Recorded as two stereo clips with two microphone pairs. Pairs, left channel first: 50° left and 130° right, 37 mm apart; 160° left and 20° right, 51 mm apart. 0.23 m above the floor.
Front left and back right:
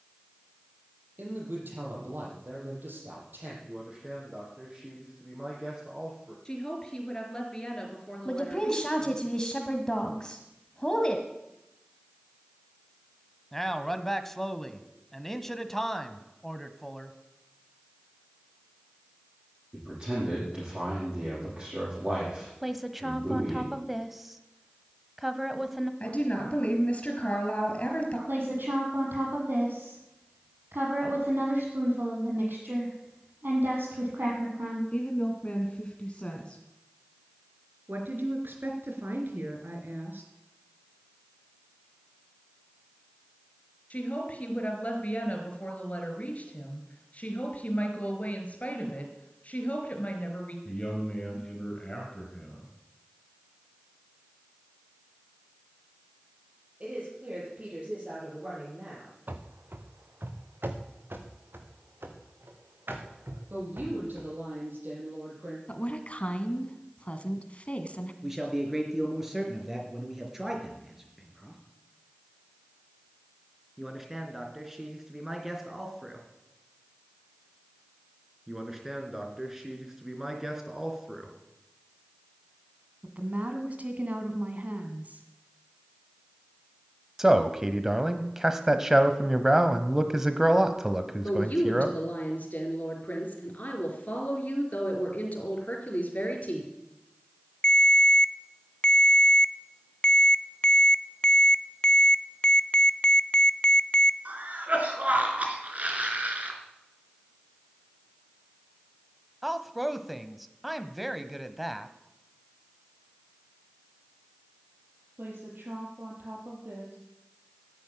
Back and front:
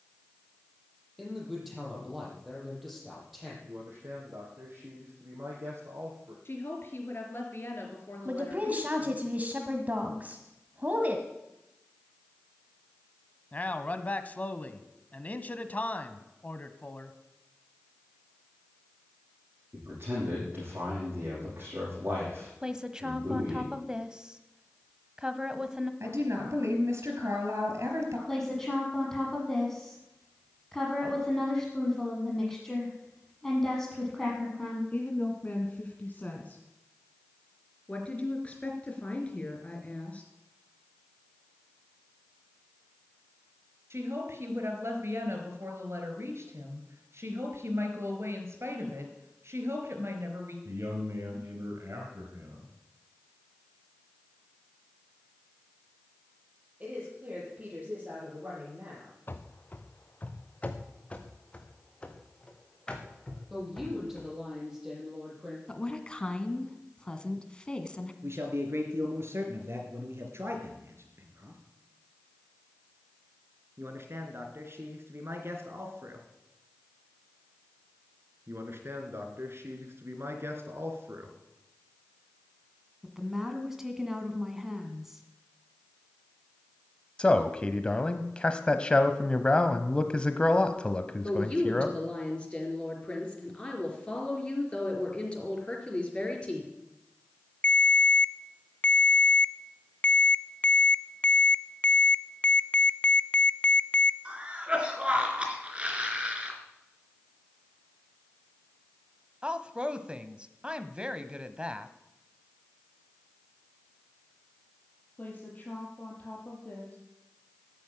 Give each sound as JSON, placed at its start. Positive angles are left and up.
{"t": 1.2, "sound": "a man speaking", "azimuth_deg": -105, "distance_m": 7.0}
{"t": 3.6, "sound": "a man speaking", "azimuth_deg": -60, "distance_m": 8.0}
{"t": 6.5, "sound": "a woman speaking", "azimuth_deg": 125, "distance_m": 4.5}
{"t": 8.2, "sound": "a woman speaking", "azimuth_deg": 5, "distance_m": 1.6}
{"t": 13.5, "sound": "a man speaking", "azimuth_deg": 125, "distance_m": 1.3}
{"t": 19.7, "sound": "a man speaking", "azimuth_deg": -65, "distance_m": 8.5}
{"t": 22.6, "sound": "a woman speaking", "azimuth_deg": -45, "distance_m": 1.1}
{"t": 26.0, "sound": "a woman speaking", "azimuth_deg": 0, "distance_m": 4.0}
{"t": 28.3, "sound": "a woman speaking", "azimuth_deg": -115, "distance_m": 7.5}
{"t": 34.9, "sound": "a woman speaking", "azimuth_deg": 110, "distance_m": 1.8}
{"t": 37.9, "sound": "a woman speaking", "azimuth_deg": -135, "distance_m": 3.0}
{"t": 43.9, "sound": "a woman speaking", "azimuth_deg": 10, "distance_m": 4.0}
{"t": 50.6, "sound": "a man speaking", "azimuth_deg": -5, "distance_m": 4.5}
{"t": 56.8, "sound": "a woman speaking", "azimuth_deg": -75, "distance_m": 8.0}
{"t": 59.3, "sound": "running footsteps", "azimuth_deg": -150, "distance_m": 1.4}
{"t": 63.5, "sound": "a woman speaking", "azimuth_deg": -100, "distance_m": 8.5}
{"t": 65.7, "sound": "a woman speaking", "azimuth_deg": 95, "distance_m": 1.8}
{"t": 68.2, "sound": "a man speaking", "azimuth_deg": -45, "distance_m": 4.0}
{"t": 73.8, "sound": "a man speaking", "azimuth_deg": -45, "distance_m": 3.0}
{"t": 78.5, "sound": "a man speaking", "azimuth_deg": -45, "distance_m": 3.0}
{"t": 83.0, "sound": "a woman speaking", "azimuth_deg": -100, "distance_m": 2.0}
{"t": 87.2, "sound": "a man speaking", "azimuth_deg": 175, "distance_m": 0.9}
{"t": 91.2, "sound": "a woman speaking", "azimuth_deg": 95, "distance_m": 4.5}
{"t": 97.6, "sound": "a ringtone", "azimuth_deg": 105, "distance_m": 0.7}
{"t": 104.2, "sound": "a cough", "azimuth_deg": -85, "distance_m": 3.5}
{"t": 109.4, "sound": "a woman speaking", "azimuth_deg": -35, "distance_m": 1.0}
{"t": 115.2, "sound": "a woman speaking", "azimuth_deg": -140, "distance_m": 5.5}